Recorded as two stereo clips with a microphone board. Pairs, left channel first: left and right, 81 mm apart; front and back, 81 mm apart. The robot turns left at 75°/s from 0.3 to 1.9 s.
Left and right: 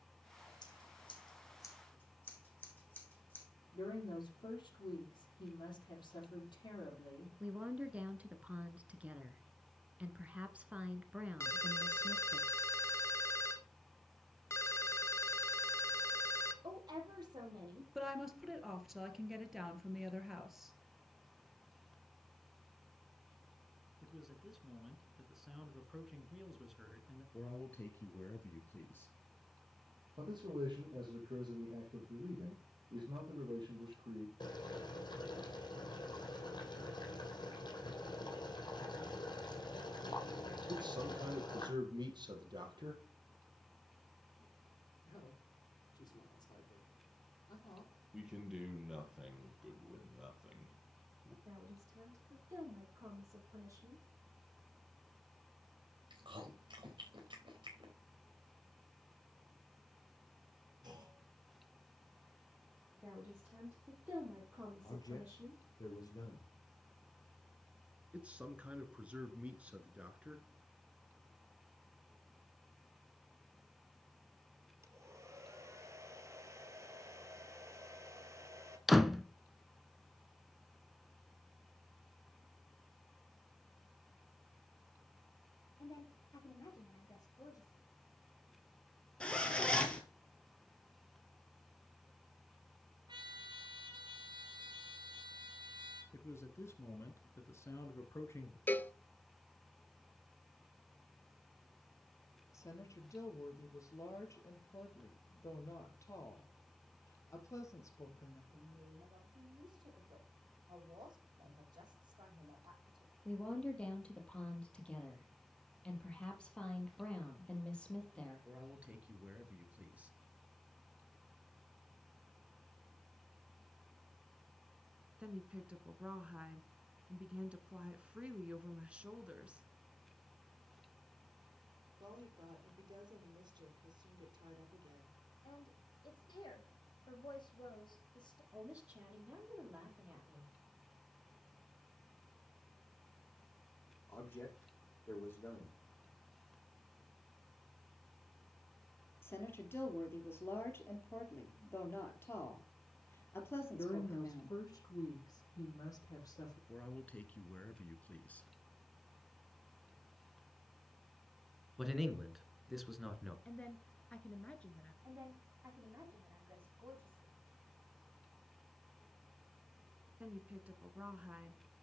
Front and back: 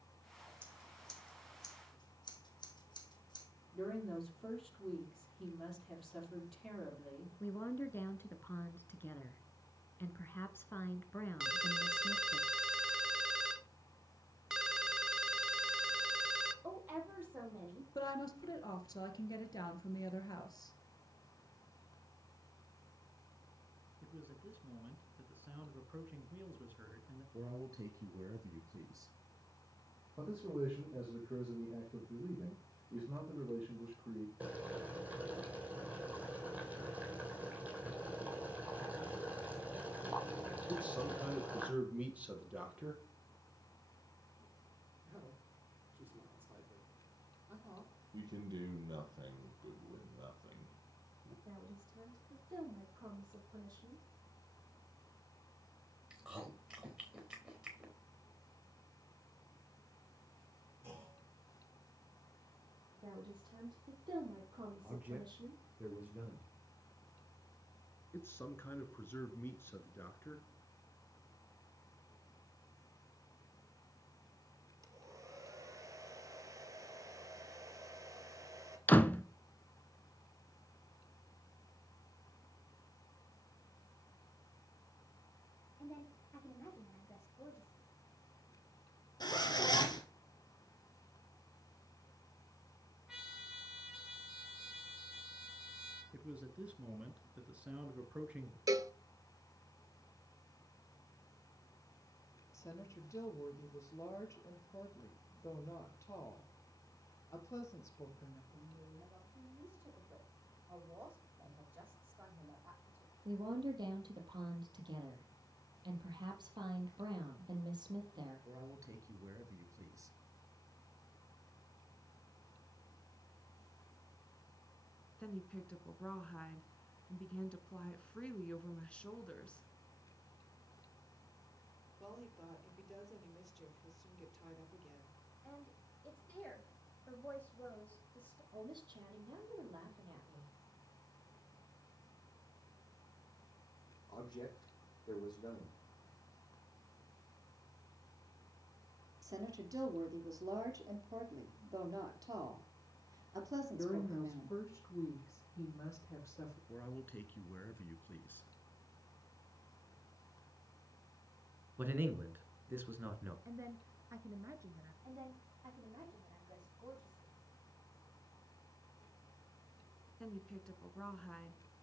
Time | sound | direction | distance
0.6 | scissors | 120° left | 4 m
3.7 | a woman speaking | 85° left | 4.5 m
7.4 | a woman speaking | 30° right | 1.3 m
11.4 | a ringtone | 105° left | 0.9 m
16.6 | a woman speaking | 115° right | 4 m
17.9 | a woman speaking | 5° right | 2.5 m
24.0 | a man speaking | 170° right | 1.7 m
27.3 | a man speaking | 150° left | 1.8 m
30.2 | a man speaking | 110° right | 4 m
34.4 | boiling | 110° left | 3.5 m
40.7 | a man speaking | 105° right | 3.5 m
45.0 | a man speaking | 115° left | 3 m
48.1 | a man speaking | 170° right | 3 m
51.5 | a woman speaking | 140° right | 5 m
56.1 | chewing | 105° right | 5 m
60.8 | a clunk | 120° right | 5 m
63.0 | a woman speaking | 160° right | 3.5 m
64.8 | a man speaking | 115° left | 2 m
68.1 | a man speaking | 30° right | 1.2 m
74.8 | a hair dryer | 140° right | 1.5 m
78.9 | a door slam | 5° right | 0.8 m
85.8 | a woman speaking | 55° left | 3 m
89.2 | a zipper | 15° left | 2 m
93.1 | a trumpet | 100° right | 3 m
96.1 | a man speaking | 115° left | 1.7 m
98.7 | a cowbell | 150° left | 0.5 m
102.5 | a woman speaking | 45° left | 3 m
108.5 | a woman speaking | 115° right | 6 m
113.2 | a woman speaking | 165° left | 2.5 m
118.5 | a man speaking | 155° right | 2 m
125.2 | a woman speaking | 45° right | 1.1 m
132.0 | a woman speaking | 90° right | 3.5 m
135.4 | a woman speaking | 70° left | 4.5 m
138.5 | a woman speaking | 160° right | 4.5 m
144.1 | a man speaking | 30° left | 4.5 m
149.2 | a woman speaking | 145° left | 3 m
153.7 | a woman speaking | 50° left | 4.5 m
156.7 | a man speaking | 35° left | 1.3 m
161.8 | a man speaking | 175° right | 1.4 m
163.4 | a woman speaking | 155° left | 1.4 m
165.0 | a woman speaking | 155° right | 6.5 m
170.2 | a woman speaking | 60° right | 1.3 m